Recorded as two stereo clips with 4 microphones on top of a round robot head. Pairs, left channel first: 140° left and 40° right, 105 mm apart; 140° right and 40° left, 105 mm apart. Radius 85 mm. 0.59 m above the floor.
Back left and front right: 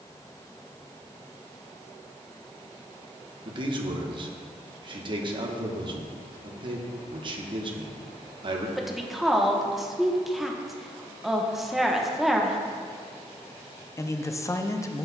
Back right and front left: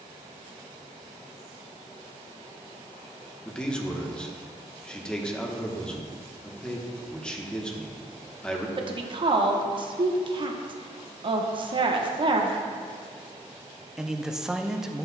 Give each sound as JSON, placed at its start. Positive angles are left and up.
{"t": 3.5, "sound": "a man speaking", "azimuth_deg": -65, "distance_m": 1.2}
{"t": 8.8, "sound": "a woman speaking", "azimuth_deg": 50, "distance_m": 1.1}
{"t": 14.0, "sound": "a man speaking", "azimuth_deg": 120, "distance_m": 0.6}